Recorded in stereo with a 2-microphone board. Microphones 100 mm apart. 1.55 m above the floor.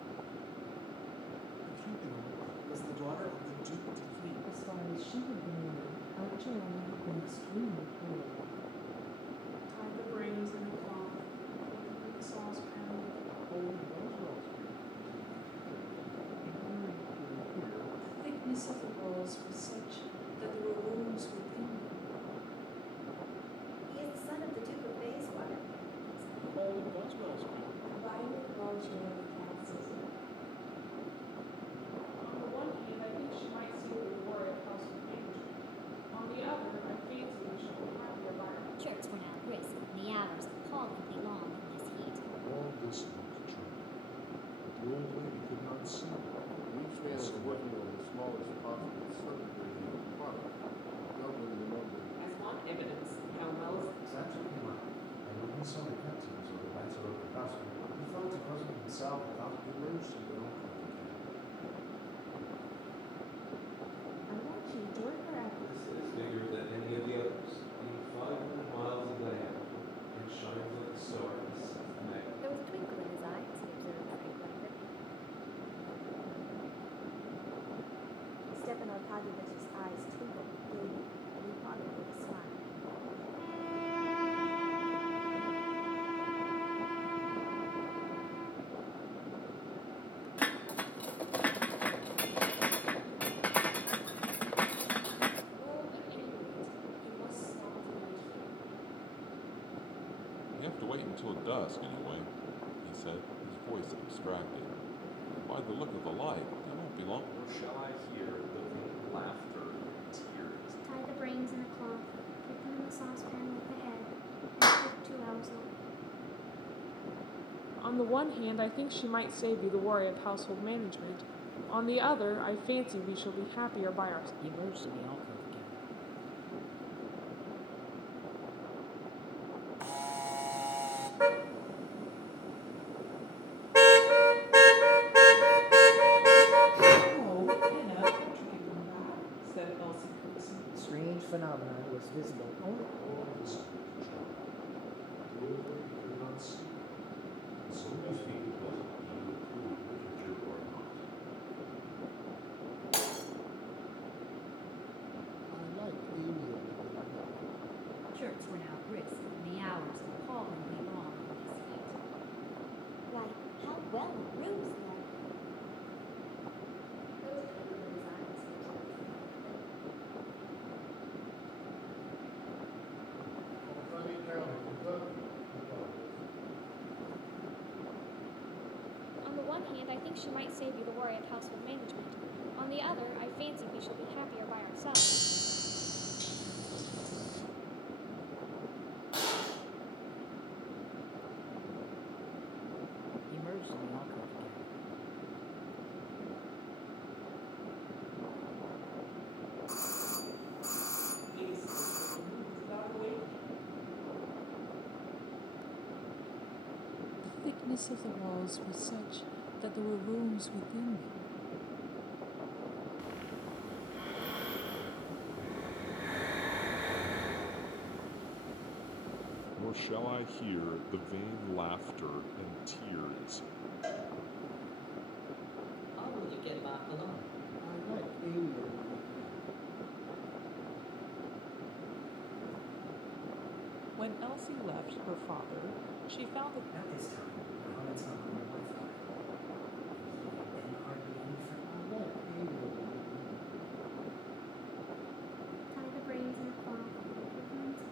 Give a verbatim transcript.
was the daughter of the Duke de Fleet. As far as she had been known, Aunt Joanna had been extremely poor. Hide the brains in a cloth, in the saucepan. Hold the saucepan. The thickness of the walls was such that there were rooms within them. He is the son of the Duke of Bayswater. Hold the saucepan. Provided large daily taxes. On the one hand, I think she might see the reward of House of Danger. On the other, I fancy we should be happier by her. Chirps were now brisk, and the hours appallingly long in this heat. All this looked true. The old lady could not see. Each man is working on the smallest possible circuitry of the product, doubling the number. As one evidence how well Santa came out, and when he saw the captains of the matter of the castle, he felt to cousin himself without the mercy of their own country. I want you to join her after this is bigger than any of the others, being five hundred miles in diameter, and shines like a star in the south night. There was a twinkle in his eye as he observed Frank Lambert. Stepan Arkadyevitch's eyes twinkled gaily, and he pondered with a smile. We have to wait until dusk anyway, he said, his voice abstracted. By the look of the light, that won't be long. Or shall I hear the vain laughter and tears? Tie the brains in a cloth, put them in the saucepan with the head, and cook two hours later. On the one hand, I think she might save you the worry of household management. On the other, I fancy we shall be happier by ourselves. He emerged in the alcove again. Strange phenomenon was visible only all of a sudden. The old lady could not see. And so to speak, it was either true literature or not. I like Amy. Chirps were now brisk, and the hours appallingly long in this heat. Why, how well the rooms are. Those people in his eyes. On the one hand, I think she might save you the worry of household management. On the other, I fancy we shall be happier by ourselves. He emerged in the alcove again. The thickness of the walls was such that there were rooms within them. Nor shall I hear the vain laughter and tears. How will you get back alone? I like alien. When Elsie left her father, she found that at this time, the comments on my wife died. Then hardly any friend. I like alien. Tie the brains in a cloth, put them in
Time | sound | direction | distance
1.7 | a man speaking | 50° right (ahead or behind) | 2.5 m
4.5 | a woman speaking | 10° left (ahead or behind) | 2 m
9.7 | a woman speaking | 5° right (ahead or behind) | 8 m
13.3 | a man speaking | 35° right (ahead or behind) | 1.7 m
18.0 | a woman speaking | 5° left (ahead or behind) | 6.5 m
23.9 | a woman speaking | 5° left (ahead or behind) | 6.5 m
26.4 | a man speaking | 70° right (ahead or behind) | 2.5 m
27.8 | a woman speaking | 50° left (ahead or behind) | 7 m
32.2 | a woman speaking | 60° left (ahead or behind) | 3 m
38.8 | a woman speaking | 70° right (ahead or behind) | 2 m
42.4 | a man speaking | 70° left (ahead or behind) | 2 m
46.7 | a man speaking | 45° left (ahead or behind) | 2.5 m
52.2 | a woman speaking | 85° left | 5 m
54.1 | a man speaking | 30° left (ahead or behind) | 8.5 m
59.6 | a man speaking | 35° right (ahead or behind) | 3 m
64.3 | a woman speaking | 40° left (ahead or behind) | 1.9 m
65.6 | a man speaking | 60° left (ahead or behind) | 5.5 m
72.4 | a woman speaking | 15° right (ahead or behind) | 1.5 m
78.5 | a woman speaking | 30° right (ahead or behind) | 1.0 m
83.4 | a violin | 10° left (ahead or behind) | 2.5 m
90.4 | dishes clattering | 15° left (ahead or behind) | 0.5 m
95.5 | a woman speaking | 55° left (ahead or behind) | 8.5 m
100.6 | a man speaking | 65° left (ahead or behind) | 1.2 m
107.3 | a man speaking | 40° left (ahead or behind) | 4.5 m
110.8 | a woman speaking | 5° right (ahead or behind) | 2 m
114.6 | a clap | 45° left (ahead or behind) | 0.7 m
117.8 | a woman speaking | 50° left (ahead or behind) | 0.7 m
124.4 | a man speaking | 70° right (ahead or behind) | 0.7 m
129.8 | a camera shutter | 20° right (ahead or behind) | 1.7 m
131.2 | a car horn | 30° right (ahead or behind) | 2 m
137.1 | a woman speaking | 85° left | 2.5 m
140.7 | a man speaking | 35° right (ahead or behind) | 1.4 m
142.9 | a man speaking | 55° left (ahead or behind) | 7 m
147.8 | a man speaking | 25° left (ahead or behind) | 6.5 m
152.9 | breaking glass | 75° left (ahead or behind) | 4 m
155.5 | a man speaking | 45° right (ahead or behind) | 1.4 m
158.1 | a woman speaking | 15° right (ahead or behind) | 1.5 m
163.1 | a woman speaking | 75° left (ahead or behind) | 2.0 m
167.2 | a woman speaking | 5° left (ahead or behind) | 6.5 m
173.7 | a man speaking | 15° right (ahead or behind) | 6.5 m
179.2 | a woman speaking | 75° right (ahead or behind) | 1.1 m
184.9 | a chime | 40° left (ahead or behind) | 1.8 m
189.1 | a gunshot | 60° left (ahead or behind) | 9.5 m
193.3 | a man speaking | 15° left (ahead or behind) | 0.9 m
199.7 | a doorbell | 30° left (ahead or behind) | 0.7 m
201.2 | a woman speaking | 85° left | 6.5 m
207.2 | a woman speaking | 50° left (ahead or behind) | 0.6 m
213.0 | breathing | 15° right (ahead or behind) | 5 m
219.6 | a man speaking | 80° left | 0.5 m
223.8 | a cowbell | centre (ahead or behind) | 8 m
226.0 | a man speaking | 70° left (ahead or behind) | 4 m
227.6 | a man speaking | 15° left (ahead or behind) | 2 m
234.0 | a woman speaking | 60° right (ahead or behind) | 1.0 m
236.7 | a man speaking | 15° left (ahead or behind) | 9.5 m
241.7 | a man speaking | 50° left (ahead or behind) | 2.5 m
245.7 | a woman speaking | 15° right (ahead or behind) | 2.5 m